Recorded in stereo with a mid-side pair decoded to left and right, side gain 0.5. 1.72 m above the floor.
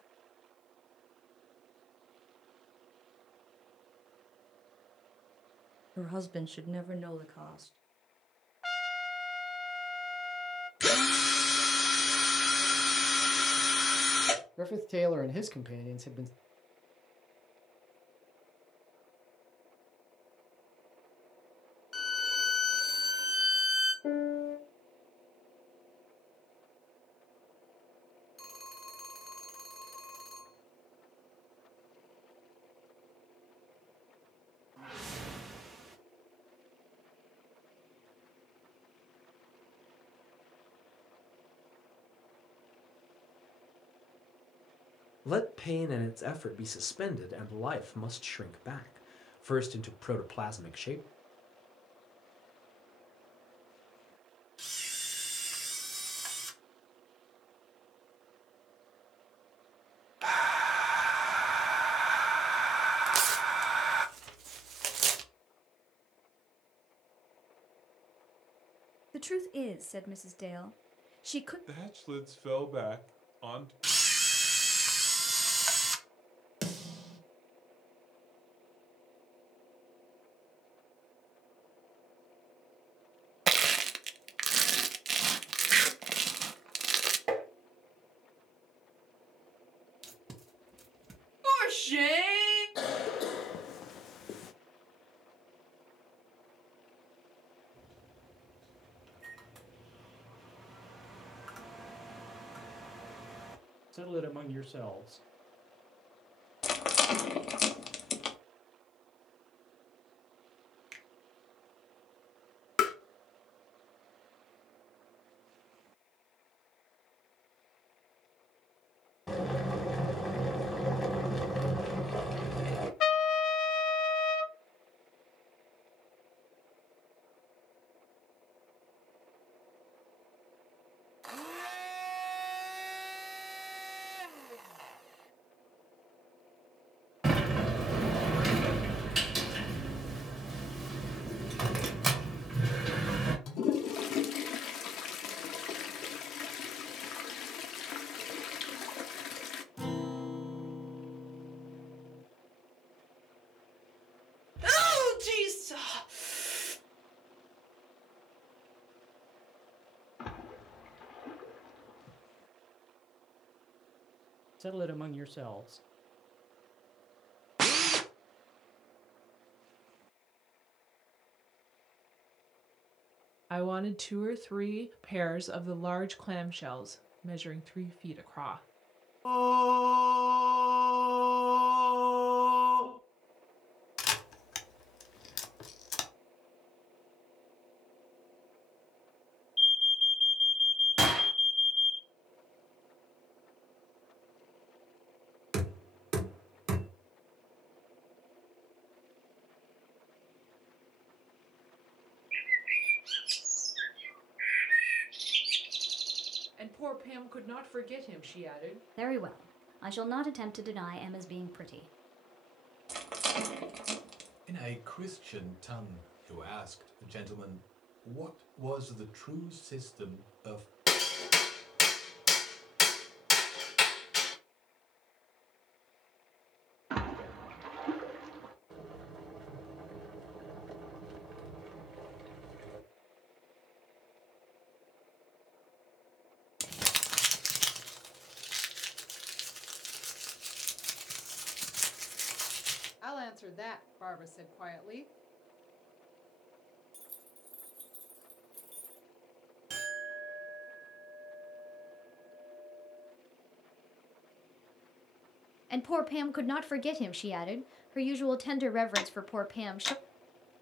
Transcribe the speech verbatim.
Her husband should never know the cost. Griffith Taylor and his companions had been... Let pain and its effort be suspended, and life must shrink back, first into protoplasmic shape. The truth is, said Missus Dale, she could... The hatch lids fell back onto... Settle it among yourselves. Settle it among yourselves. I wanted two or three pairs of the large clamshells, measuring three feet across. Oh! Poor Pam could not forget him, she added. Very well. I shall not attempt to deny Emma's being pretty. In a Christian tongue, you asked the gentleman, what was the true system of... I'll answer that, Barbara said quietly. And poor Pam could not forget him, she added. Her usual tender reverence for poor Pam shook.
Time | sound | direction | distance
6.0 | a woman speaking | 5° right | 0.5 m
8.6 | a trumpet | 15° left | 0.5 m
10.8 | a drill | 25° left | 1.0 m
14.6 | a man speaking | 5° left | 1.1 m
21.9 | a violin | 25° left | 1.2 m
24.0 | a piano | 55° left | 0.8 m
28.4 | a phone ringing | 10° left | 1.9 m
34.8 | a whoosh | 30° right | 1.3 m
45.2 | a man speaking | 50° left | 0.9 m
54.6 | a camera shutter | 20° right | 1.5 m
60.2 | breathing | 35° right | 0.7 m
63.1 | tearing paper | 55° right | 0.7 m
69.1 | a woman speaking | 5° right | 0.8 m
71.7 | a man speaking | 45° right | 1.0 m
73.8 | a camera shutter | 15° right | 0.7 m
76.6 | a snare drum | 30° right | 1.7 m
83.5 | crushing | 40° right | 0.5 m
87.3 | tapping | 45° right | 1.3 m
90.0 | tape being pulled | 25° right | 1.3 m
91.4 | a shout | 50° right | 1.5 m
92.8 | a cough | 60° left | 0.6 m
97.7 | a microwave | 25° right | 1.3 m
103.9 | a man speaking | 15° right | 1.5 m
106.6 | a rattle | 45° left | 0.8 m
110.9 | a finger snap | 35° right | 1.1 m
112.8 | tapping | 60° left | 0.8 m
119.3 | boiling | 10° left | 1.9 m
123.0 | a trumpet | 65° left | 0.6 m
131.2 | a blender | 15° right | 0.5 m
137.2 | a sliding door | 25° right | 1.7 m
143.5 | a toilet flushing | 65° left | 0.8 m
149.8 | a guitar | 10° left | 1.0 m
154.6 | a shout | 50° right | 1.6 m
160.2 | a splash | 50° left | 1.0 m
164.6 | a man speaking | 15° right | 0.8 m
167.6 | a drill | 50° right | 0.7 m
173.5 | a woman speaking | 20° right | 0.8 m
179.2 | singing | 25° left | 0.6 m
184.0 | a camera shutter | 60° left | 0.8 m
189.6 | an alarm | 10° left | 1.2 m
191.0 | a gunshot | 50° right | 1.2 m
195.5 | knocking | 60° right | 1.9 m
202.3 | a bird | 30° right | 0.6 m
206.6 | a woman speaking | 55° right | 1.6 m
209.0 | a woman speaking | 50° right | 0.9 m
212.9 | a rattle | 40° right | 1.2 m
214.5 | a man speaking | 60° right | 1.5 m
220.9 | hammering | 40° left | 1.1 m
226.9 | a splash | 50° right | 0.9 m
228.7 | boiling | 50° right | 1.8 m
236.6 | crumpling | 5° right | 0.9 m
243.0 | a woman speaking | 30° left | 1.0 m
246.9 | keys jangling | 10° right | 1.8 m
249.7 | a clink | 45° right | 2.0 m
255.7 | a woman speaking | 30° left | 0.7 m
258.9 | ticking | 30° left | 0.7 m